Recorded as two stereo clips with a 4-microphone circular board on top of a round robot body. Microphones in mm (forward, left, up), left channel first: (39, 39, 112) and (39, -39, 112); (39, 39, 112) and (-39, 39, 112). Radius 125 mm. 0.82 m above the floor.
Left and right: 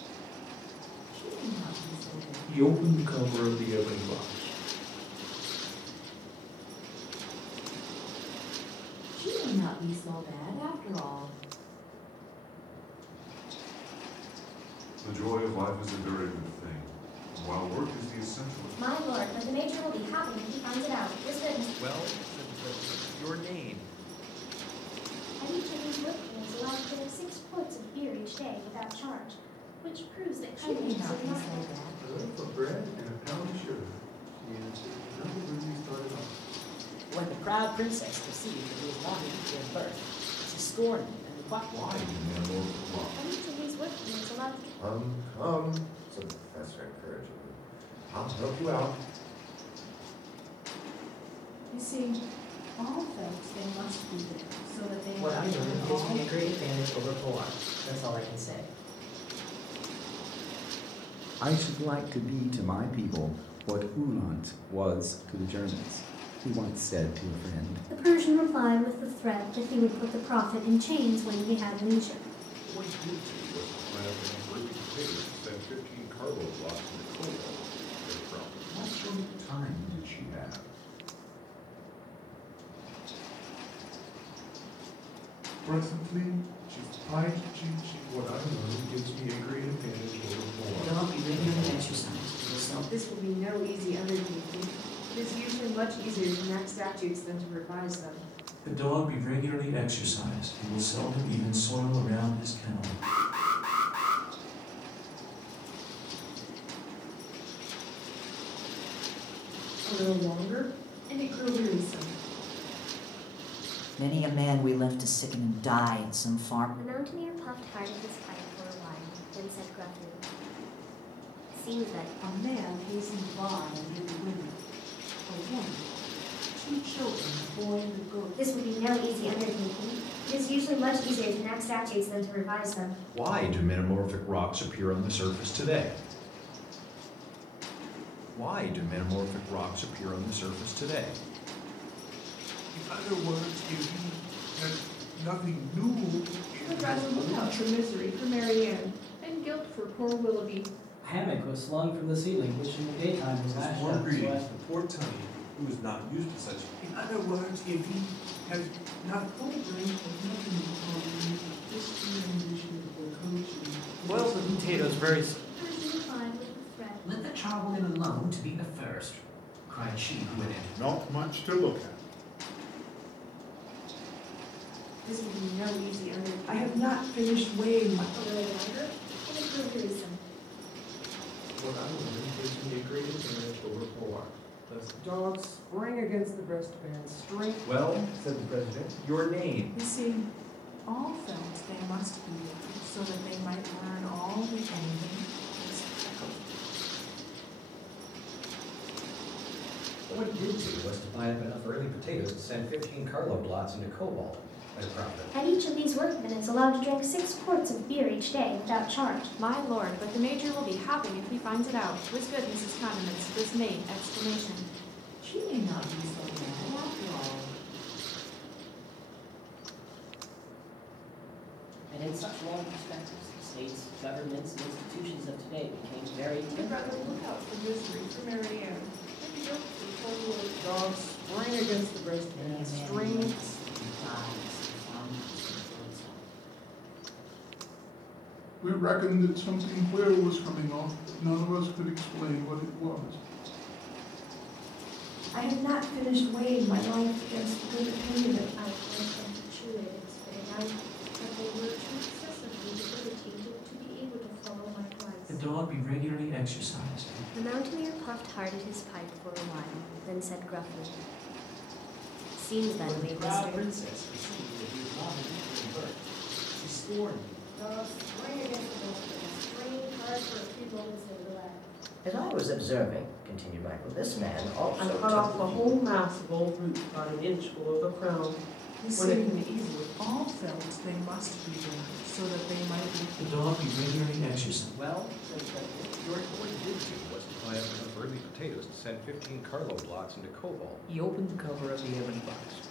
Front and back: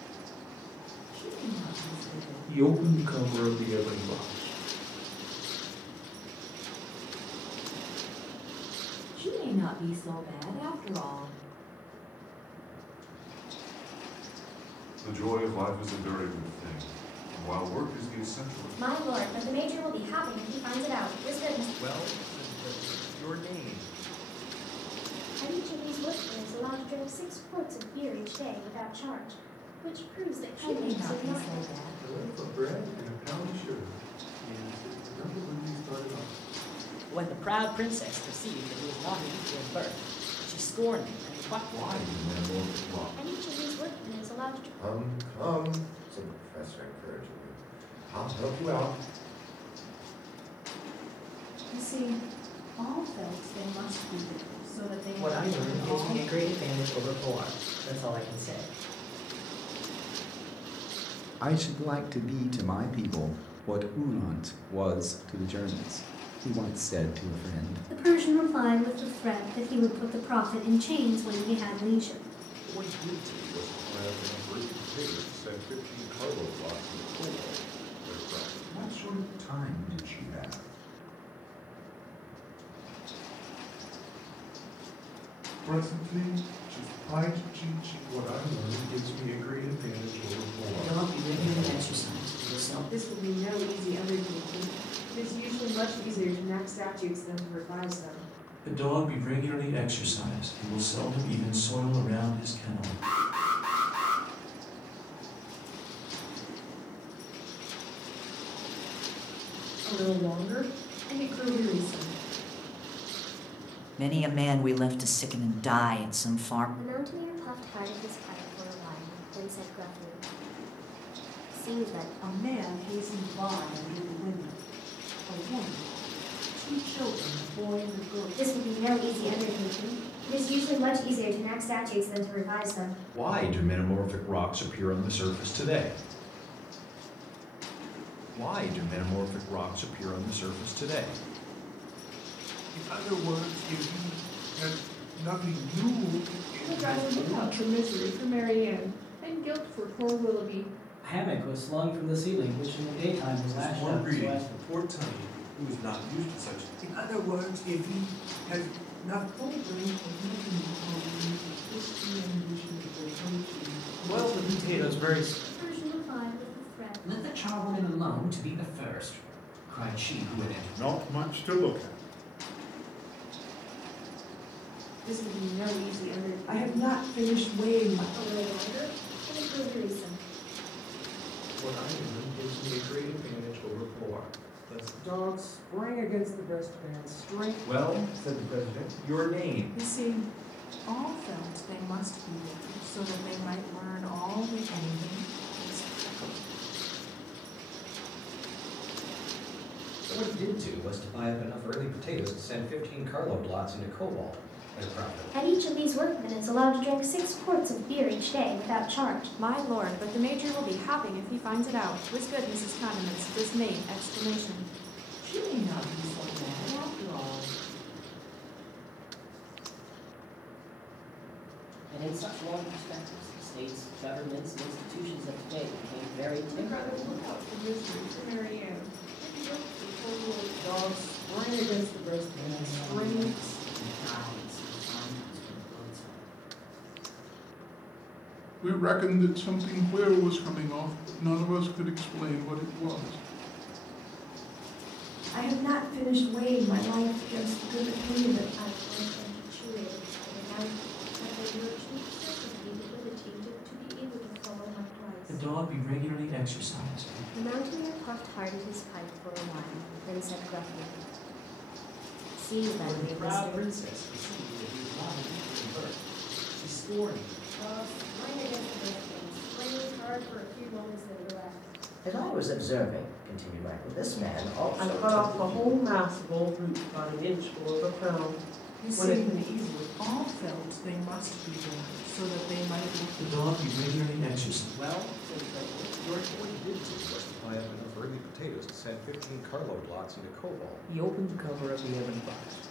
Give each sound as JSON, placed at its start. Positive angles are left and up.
{"t": 1.1, "sound": "a woman speaking", "azimuth_deg": 0, "distance_m": 1.2}
{"t": 2.5, "sound": "a man speaking", "azimuth_deg": -145, "distance_m": 0.6}
{"t": 9.2, "sound": "a woman speaking", "azimuth_deg": 120, "distance_m": 1.0}
{"t": 15.0, "sound": "a man speaking", "azimuth_deg": 50, "distance_m": 1.4}
{"t": 18.8, "sound": "a woman speaking", "azimuth_deg": 125, "distance_m": 1.0}
{"t": 21.8, "sound": "a man speaking", "azimuth_deg": -5, "distance_m": 0.6}
{"t": 25.4, "sound": "a woman speaking", "azimuth_deg": -160, "distance_m": 1.6}
{"t": 30.6, "sound": "a woman speaking", "azimuth_deg": 55, "distance_m": 0.7}
{"t": 32.0, "sound": "a man speaking", "azimuth_deg": -135, "distance_m": 1.0}
{"t": 37.1, "sound": "a man speaking", "azimuth_deg": 75, "distance_m": 0.6}
{"t": 41.7, "sound": "a man speaking", "azimuth_deg": 155, "distance_m": 1.5}
{"t": 43.2, "sound": "a woman speaking", "azimuth_deg": -80, "distance_m": 0.6}
{"t": 44.8, "sound": "a man speaking", "azimuth_deg": -130, "distance_m": 1.2}
{"t": 51.7, "sound": "a woman speaking", "azimuth_deg": 145, "distance_m": 1.2}
{"t": 55.2, "sound": "a man speaking", "azimuth_deg": 120, "distance_m": 1.0}
{"t": 61.4, "sound": "a man speaking", "azimuth_deg": -100, "distance_m": 0.5}
{"t": 67.9, "sound": "a woman speaking", "azimuth_deg": -105, "distance_m": 1.1}
{"t": 72.7, "sound": "a man speaking", "azimuth_deg": 155, "distance_m": 0.6}
{"t": 78.7, "sound": "a man speaking", "azimuth_deg": -145, "distance_m": 1.9}
{"t": 85.6, "sound": "a man speaking", "azimuth_deg": -135, "distance_m": 0.8}
{"t": 88.1, "sound": "a man speaking", "azimuth_deg": 150, "distance_m": 1.1}
{"t": 90.7, "sound": "a man speaking", "azimuth_deg": 170, "distance_m": 1.1}
{"t": 92.9, "sound": "a woman speaking", "azimuth_deg": 5, "distance_m": 1.0}
{"t": 98.7, "sound": "a man speaking", "azimuth_deg": 55, "distance_m": 1.6}
{"t": 103.0, "sound": "an alarm", "azimuth_deg": 125, "distance_m": 1.6}
{"t": 109.8, "sound": "a woman speaking", "azimuth_deg": 105, "distance_m": 1.0}
{"t": 114.0, "sound": "a man speaking", "azimuth_deg": 85, "distance_m": 0.5}
{"t": 116.8, "sound": "a woman speaking", "azimuth_deg": -160, "distance_m": 0.5}
{"t": 122.2, "sound": "a woman speaking", "azimuth_deg": 120, "distance_m": 1.2}
{"t": 128.4, "sound": "a woman speaking", "azimuth_deg": 180, "distance_m": 1.9}
{"t": 133.1, "sound": "a man speaking", "azimuth_deg": -40, "distance_m": 0.9}
{"t": 138.4, "sound": "a man speaking", "azimuth_deg": 45, "distance_m": 0.6}
{"t": 142.8, "sound": "a man speaking", "azimuth_deg": 165, "distance_m": 0.8}
{"t": 146.6, "sound": "a woman speaking", "azimuth_deg": 165, "distance_m": 0.6}
{"t": 151.0, "sound": "a man speaking", "azimuth_deg": -115, "distance_m": 1.1}
{"t": 153.5, "sound": "a man speaking", "azimuth_deg": 55, "distance_m": 1.1}
{"t": 156.8, "sound": "a man speaking", "azimuth_deg": 155, "distance_m": 1.1}
{"t": 159.3, "sound": "a woman speaking", "azimuth_deg": 180, "distance_m": 1.3}
{"t": 164.1, "sound": "a man speaking", "azimuth_deg": -25, "distance_m": 0.6}
{"t": 165.4, "sound": "a woman speaking", "azimuth_deg": 170, "distance_m": 1.4}
{"t": 167.0, "sound": "a man speaking", "azimuth_deg": -160, "distance_m": 1.5}
{"t": 170.8, "sound": "a man speaking", "azimuth_deg": 55, "distance_m": 0.7}
{"t": 175.1, "sound": "a woman speaking", "azimuth_deg": -155, "distance_m": 1.6}
{"t": 176.5, "sound": "a woman speaking", "azimuth_deg": 20, "distance_m": 1.3}
{"t": 178.1, "sound": "a woman speaking", "azimuth_deg": 145, "distance_m": 1.1}
{"t": 181.6, "sound": "a man speaking", "azimuth_deg": -110, "distance_m": 0.8}
{"t": 185.0, "sound": "a woman speaking", "azimuth_deg": -25, "distance_m": 1.2}
{"t": 187.6, "sound": "a man speaking", "azimuth_deg": -170, "distance_m": 1.6}
{"t": 189.8, "sound": "a woman speaking", "azimuth_deg": 45, "distance_m": 0.7}
{"t": 194.7, "sound": "a woman speaking", "azimuth_deg": 40, "distance_m": 1.1}
{"t": 200.1, "sound": "a man speaking", "azimuth_deg": -95, "distance_m": 1.2}
{"t": 205.3, "sound": "a woman speaking", "azimuth_deg": 140, "distance_m": 0.8}
{"t": 209.4, "sound": "a woman speaking", "azimuth_deg": 145, "distance_m": 0.6}
{"t": 215.2, "sound": "a woman speaking", "azimuth_deg": 165, "distance_m": 1.1}
{"t": 221.9, "sound": "a man speaking", "azimuth_deg": 175, "distance_m": 1.7}
{"t": 226.5, "sound": "a woman speaking", "azimuth_deg": -35, "distance_m": 0.9}
{"t": 230.6, "sound": "a woman speaking", "azimuth_deg": 10, "distance_m": 0.8}
{"t": 232.3, "sound": "a man speaking", "azimuth_deg": 10, "distance_m": 1.6}
{"t": 238.6, "sound": "a man speaking", "azimuth_deg": 85, "distance_m": 0.8}
{"t": 245.3, "sound": "a woman speaking", "azimuth_deg": -135, "distance_m": 1.7}
{"t": 248.6, "sound": "a woman speaking", "azimuth_deg": -15, "distance_m": 1.0}
{"t": 255.3, "sound": "a man speaking", "azimuth_deg": 175, "distance_m": 1.6}
{"t": 257.3, "sound": "a woman speaking", "azimuth_deg": 5, "distance_m": 0.5}
{"t": 262.8, "sound": "a man speaking", "azimuth_deg": -165, "distance_m": 1.9}
{"t": 267.5, "sound": "a woman speaking", "azimuth_deg": 20, "distance_m": 1.4}
{"t": 272.1, "sound": "a man speaking", "azimuth_deg": -30, "distance_m": 1.0}
{"t": 274.8, "sound": "a woman speaking", "azimuth_deg": 170, "distance_m": 1.1}
{"t": 278.8, "sound": "a woman speaking", "azimuth_deg": -55, "distance_m": 0.8}
{"t": 283.2, "sound": "a man speaking", "azimuth_deg": 5, "distance_m": 1.6}
{"t": 284.8, "sound": "a man speaking", "azimuth_deg": -165, "distance_m": 1.8}
{"t": 286.3, "sound": "a man speaking", "azimuth_deg": 20, "distance_m": 0.6}
{"t": 290.9, "sound": "a man speaking", "azimuth_deg": -175, "distance_m": 0.5}